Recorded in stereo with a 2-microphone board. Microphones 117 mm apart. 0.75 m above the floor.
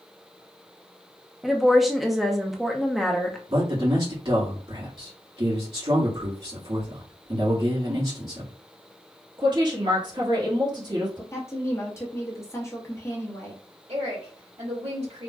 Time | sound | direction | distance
1.4 | a woman speaking | centre (ahead or behind) | 0.6 m
3.5 | a man speaking | 50° right (ahead or behind) | 1.9 m
9.4 | a woman speaking | 40° right (ahead or behind) | 1.3 m
11.3 | a woman speaking | 25° left (ahead or behind) | 0.8 m
13.9 | a woman speaking | 65° right (ahead or behind) | 1.6 m